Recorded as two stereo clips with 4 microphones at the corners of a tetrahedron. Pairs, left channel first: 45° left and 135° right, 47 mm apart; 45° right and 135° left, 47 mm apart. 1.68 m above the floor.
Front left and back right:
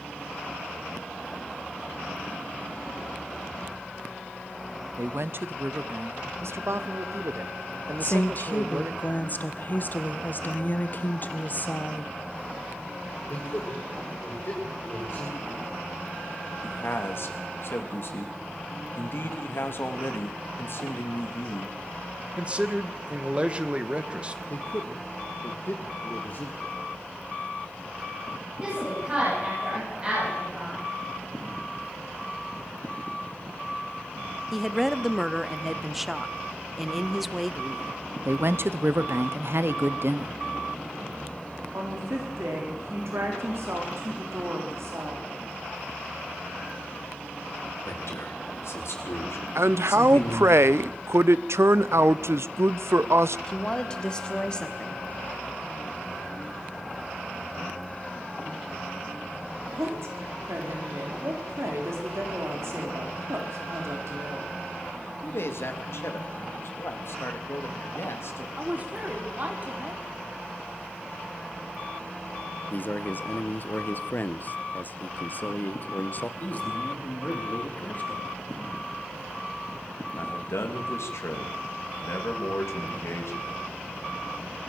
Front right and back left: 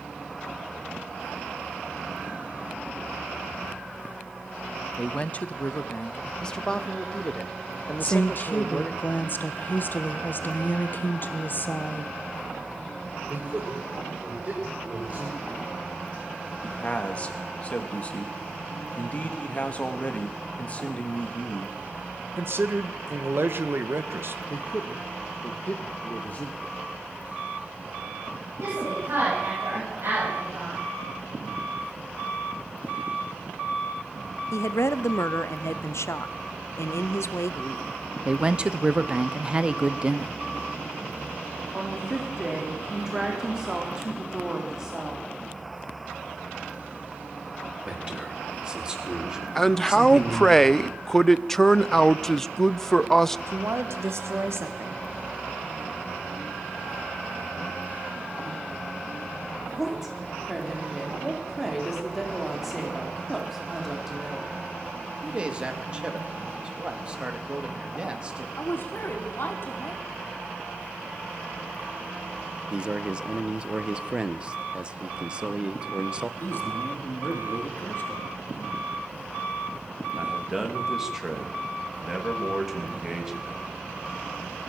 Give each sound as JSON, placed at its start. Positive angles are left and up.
{"t": 5.0, "sound": "a woman speaking", "azimuth_deg": -120, "distance_m": 0.7}
{"t": 6.4, "sound": "a man speaking", "azimuth_deg": -120, "distance_m": 1.0}
{"t": 8.0, "sound": "a woman speaking", "azimuth_deg": 0, "distance_m": 1.4}
{"t": 13.3, "sound": "a man speaking", "azimuth_deg": 85, "distance_m": 6.5}
{"t": 16.6, "sound": "a man speaking", "azimuth_deg": 15, "distance_m": 2.5}
{"t": 22.4, "sound": "a man speaking", "azimuth_deg": 160, "distance_m": 1.3}
{"t": 24.5, "sound": "a man speaking", "azimuth_deg": 5, "distance_m": 1.5}
{"t": 28.6, "sound": "a woman speaking", "azimuth_deg": 160, "distance_m": 9.5}
{"t": 34.5, "sound": "a woman speaking", "azimuth_deg": -50, "distance_m": 0.8}
{"t": 38.2, "sound": "a woman speaking", "azimuth_deg": -160, "distance_m": 0.8}
{"t": 41.7, "sound": "a woman speaking", "azimuth_deg": -150, "distance_m": 4.0}
{"t": 47.9, "sound": "a man speaking", "azimuth_deg": 60, "distance_m": 4.5}
{"t": 49.5, "sound": "a man speaking", "azimuth_deg": -125, "distance_m": 0.6}
{"t": 53.5, "sound": "a woman speaking", "azimuth_deg": 115, "distance_m": 1.9}
{"t": 59.7, "sound": "a woman speaking", "azimuth_deg": -140, "distance_m": 4.5}
{"t": 65.2, "sound": "a man speaking", "azimuth_deg": 65, "distance_m": 2.5}
{"t": 68.6, "sound": "a woman speaking", "azimuth_deg": -80, "distance_m": 4.0}
{"t": 72.7, "sound": "a man speaking", "azimuth_deg": 70, "distance_m": 0.9}
{"t": 76.4, "sound": "a man speaking", "azimuth_deg": -5, "distance_m": 4.0}
{"t": 80.2, "sound": "a man speaking", "azimuth_deg": 55, "distance_m": 3.0}